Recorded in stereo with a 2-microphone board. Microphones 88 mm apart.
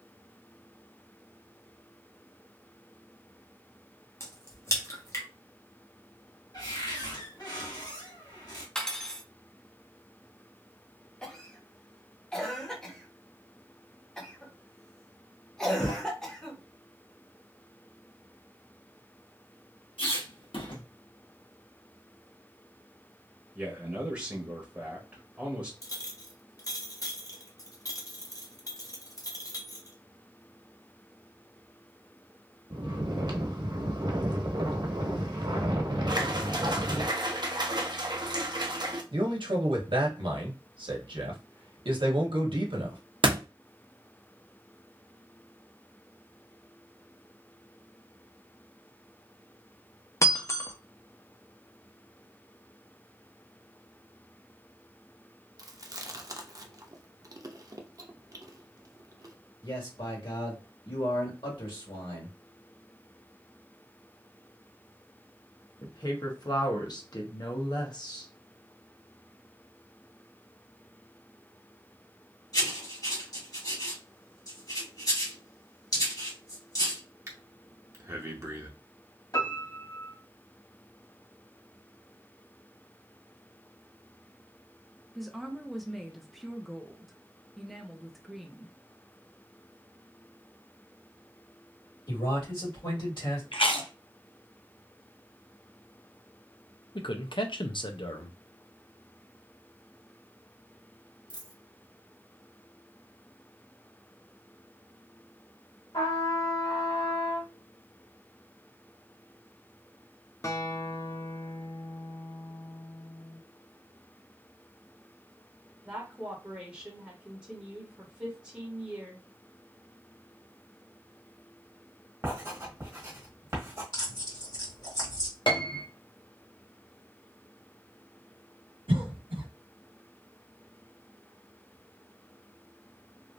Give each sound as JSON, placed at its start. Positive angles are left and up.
{"t": 4.2, "sound": "a crack", "side_deg": 35, "distance_m": 1.0}
{"t": 6.5, "sound": "a cupboard door", "side_deg": 50, "distance_m": 2.0}
{"t": 8.8, "sound": "cutlery clinking", "side_deg": 10, "distance_m": 0.6}
{"t": 11.2, "sound": "a cough", "side_deg": 5, "distance_m": 1.1}
{"t": 15.8, "sound": "a door slam", "side_deg": 80, "distance_m": 0.9}
{"t": 20.0, "sound": "a squeak", "side_deg": 85, "distance_m": 1.2}
{"t": 23.6, "sound": "a man speaking", "side_deg": -15, "distance_m": 0.9}
{"t": 25.8, "sound": "a clink", "side_deg": 40, "distance_m": 0.6}
{"t": 32.7, "sound": "snoring", "side_deg": -55, "distance_m": 1.0}
{"t": 36.1, "sound": "a splash", "side_deg": -55, "distance_m": 0.6}
{"t": 39.1, "sound": "a man speaking", "side_deg": -65, "distance_m": 1.0}
{"t": 43.2, "sound": "a door slam", "side_deg": -70, "distance_m": 0.7}
{"t": 50.2, "sound": "breaking glass", "side_deg": 35, "distance_m": 0.6}
{"t": 55.6, "sound": "chewing", "side_deg": -40, "distance_m": 0.5}
{"t": 59.6, "sound": "a man speaking", "side_deg": 70, "distance_m": 1.7}
{"t": 65.8, "sound": "a woman speaking", "side_deg": 50, "distance_m": 1.0}
{"t": 72.5, "sound": "writing", "side_deg": 45, "distance_m": 1.9}
{"t": 77.3, "sound": "breathing", "side_deg": -35, "distance_m": 0.8}
{"t": 79.3, "sound": "a piano", "side_deg": 45, "distance_m": 1.5}
{"t": 85.2, "sound": "a woman speaking", "side_deg": 0, "distance_m": 0.6}
{"t": 92.1, "sound": "a man speaking", "side_deg": 60, "distance_m": 1.9}
{"t": 93.5, "sound": "chewing", "side_deg": 75, "distance_m": 0.6}
{"t": 97.0, "sound": "a man speaking", "side_deg": 65, "distance_m": 0.5}
{"t": 101.3, "sound": "a dropped coin", "side_deg": 55, "distance_m": 2.0}
{"t": 105.9, "sound": "a trumpet", "side_deg": 65, "distance_m": 1.5}
{"t": 110.4, "sound": "a guitar", "side_deg": 35, "distance_m": 0.5}
{"t": 115.8, "sound": "a woman speaking", "side_deg": -15, "distance_m": 1.2}
{"t": 122.2, "sound": "writing", "side_deg": -30, "distance_m": 1.5}
{"t": 123.9, "sound": "tearing paper", "side_deg": 55, "distance_m": 2.0}
{"t": 125.5, "sound": "a piano", "side_deg": 65, "distance_m": 0.8}
{"t": 128.9, "sound": "a cough", "side_deg": -80, "distance_m": 1.0}